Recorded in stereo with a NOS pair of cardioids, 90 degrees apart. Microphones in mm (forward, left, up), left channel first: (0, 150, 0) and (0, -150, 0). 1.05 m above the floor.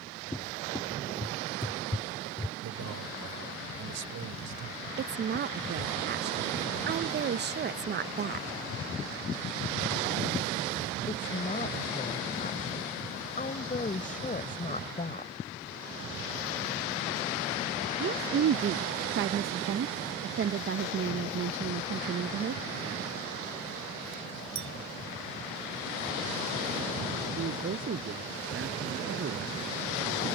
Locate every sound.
0.3 s a cupboard door: 15° left
2.6 s a man speaking: 60° right
5.0 s a woman speaking: 35° right
11.1 s a woman speaking: 25° left
18.0 s a woman speaking: 40° right
24.6 s a clink: 65° right
27.4 s a man speaking: 40° right